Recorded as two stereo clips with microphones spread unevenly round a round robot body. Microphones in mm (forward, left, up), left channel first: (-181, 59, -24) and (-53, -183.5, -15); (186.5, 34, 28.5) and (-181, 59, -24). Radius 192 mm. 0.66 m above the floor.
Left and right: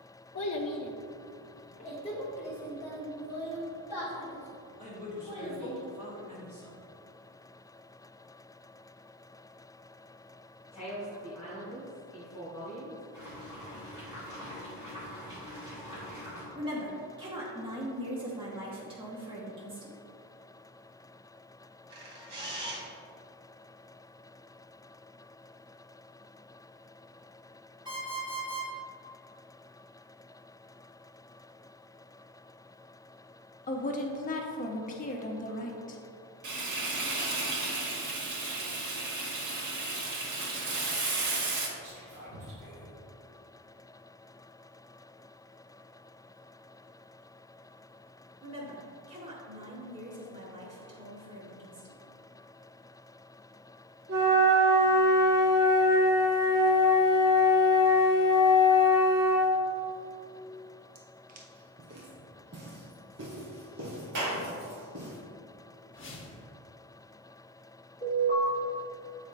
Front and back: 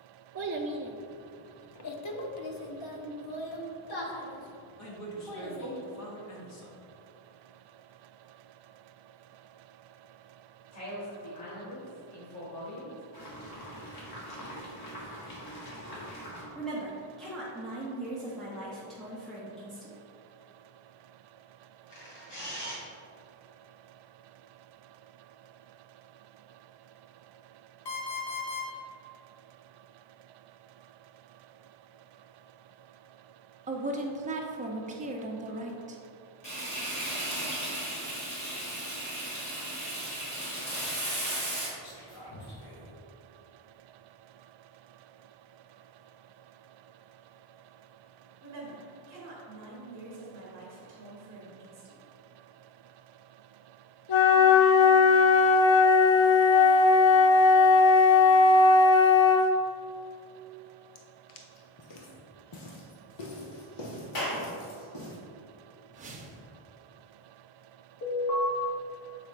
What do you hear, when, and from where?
0.3 s a child speaking: 135° left, 0.6 m; by 5.8 s 20° left, 3 m
4.8 s a man speaking: 5° right, 1.2 m
10.7 s a woman speaking: 45° left, 2.5 m
13.1 s boiling: 15° left, 1.8 m
16.6 s a woman speaking: 110° right, 0.9 m
21.9 s a camera shutter: 50° right, 2 m
27.9 s an alarm clock: 10° left, 2 m
33.7 s a woman speaking: 140° left, 0.8 m
36.4 s frying: 80° right, 1.5 m
41.8 s whispering: 50° right, 1.6 m
48.4 s a woman speaking: 130° right, 1.3 m
54.1 s a flute: 15° right, 0.5 m
61.0 s footsteps: 25° right, 0.7 m; by 65.2 s 10° right, 2.5 m
64.2 s a clap: 45° right, 2 m
65.9 s a whoosh: 125° left, 0.9 m
68.0 s an alarm: 5° left, 2 m